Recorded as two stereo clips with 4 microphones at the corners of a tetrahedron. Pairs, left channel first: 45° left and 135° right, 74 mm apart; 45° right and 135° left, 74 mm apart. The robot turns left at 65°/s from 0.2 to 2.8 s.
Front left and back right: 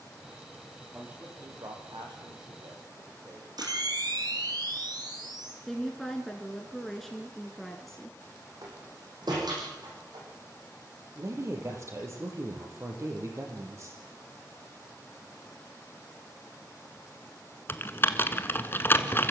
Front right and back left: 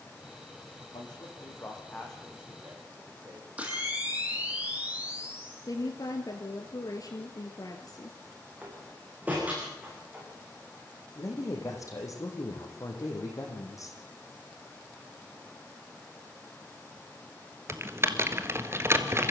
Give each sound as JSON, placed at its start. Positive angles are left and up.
{"t": 0.9, "sound": "a man speaking", "azimuth_deg": -55, "distance_m": 5.0}
{"t": 3.6, "sound": "a camera shutter", "azimuth_deg": -155, "distance_m": 4.5}
{"t": 5.7, "sound": "a woman speaking", "azimuth_deg": -45, "distance_m": 1.9}
{"t": 8.6, "sound": "a door slam", "azimuth_deg": -155, "distance_m": 7.0}
{"t": 11.2, "sound": "a woman speaking", "azimuth_deg": -85, "distance_m": 4.5}
{"t": 17.7, "sound": "typing on a keyboard", "azimuth_deg": 95, "distance_m": 1.2}